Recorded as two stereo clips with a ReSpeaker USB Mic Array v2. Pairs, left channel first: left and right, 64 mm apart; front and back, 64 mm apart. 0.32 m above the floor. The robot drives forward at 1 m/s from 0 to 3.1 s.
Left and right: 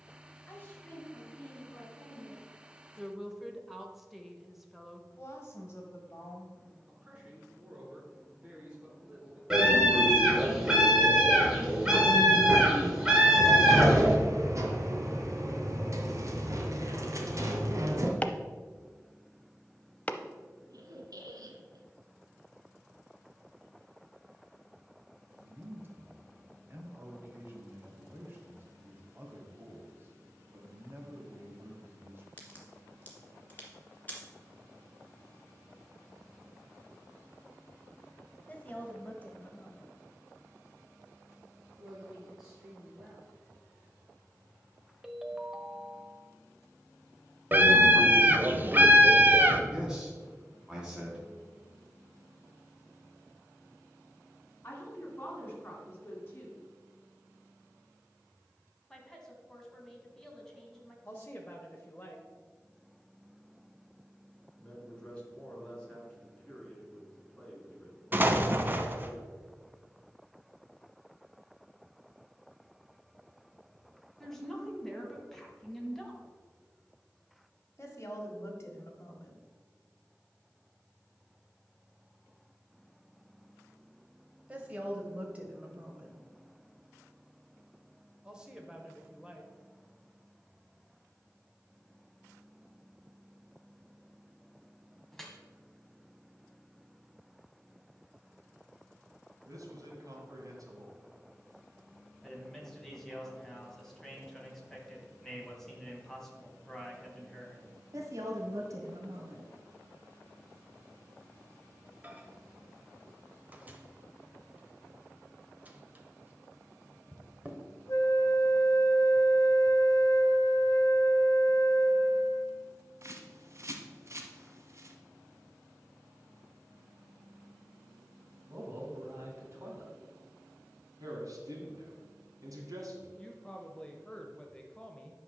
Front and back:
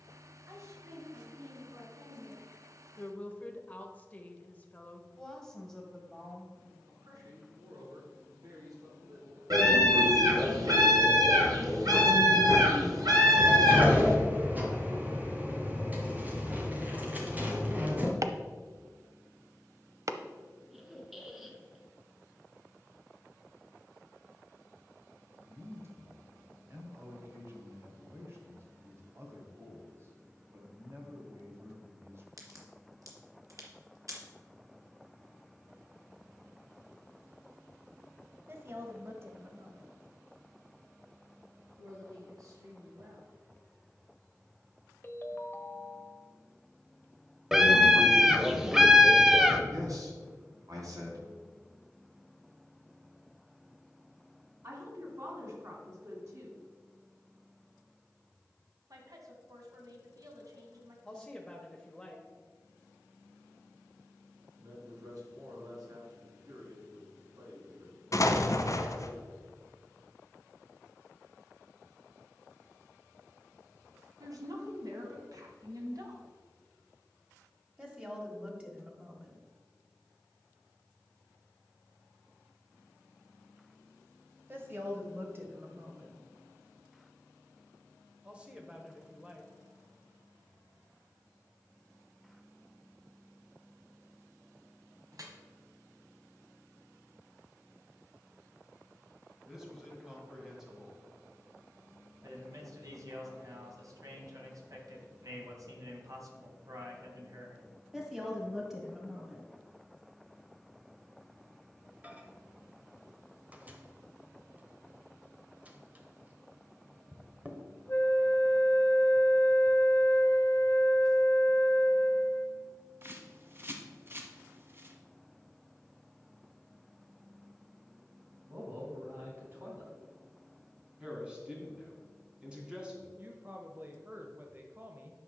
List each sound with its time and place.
0.5 s a woman speaking: 145° left, 2.5 m; by 2.5 s 160° left, 4 m
3.0 s a woman speaking: 5° right, 1.0 m; by 5.1 s 10° right, 1.0 m
5.2 s a woman speaking: 80° left, 1.6 m
6.9 s a man speaking: 160° right, 3.5 m
9.5 s a scream: 170° right, 4 m
13.4 s a cupboard door: 115° right, 1.7 m
18.2 s chopping: 155° left, 0.6 m
20.7 s a squeak: 90° right, 1.2 m
25.4 s a man speaking: 140° right, 2 m
32.4 s a crack: 150° left, 2.5 m
38.5 s a woman speaking: 150° left, 1.2 m
41.8 s a woman speaking: 175° right, 2 m
45.0 s a ringtone: 15° right, 1.0 m
47.5 s a scream: 100° right, 1.0 m
49.7 s a man speaking: 165° right, 3.5 m
54.6 s a woman speaking: 145° left, 2.5 m
58.9 s a woman speaking: 170° left, 2 m
61.0 s a man speaking: 75° left, 1.0 m
64.6 s a man speaking: 165° left, 3.5 m
68.1 s an explosion: 30° right, 0.9 m
74.2 s a woman speaking: 175° left, 2.0 m
77.8 s a woman speaking: 120° left, 1.5 m
84.5 s a woman speaking: 145° right, 1.9 m
88.2 s a man speaking: 135° right, 1.3 m
95.1 s dripping: 175° left, 1.4 m
99.5 s a man speaking: 95° right, 2.5 m
102.2 s a man speaking: 175° left, 2.5 m
107.9 s a woman speaking: 95° right, 2 m
112.0 s a microwave: 130° right, 1.0 m
117.9 s a flute: 60° left, 0.9 m
123.0 s a bird: 130° right, 1.1 m
128.5 s a man speaking: 130° right, 3 m
131.0 s a man speaking: 105° right, 2.5 m
133.2 s a woman speaking: 155° left, 1.0 m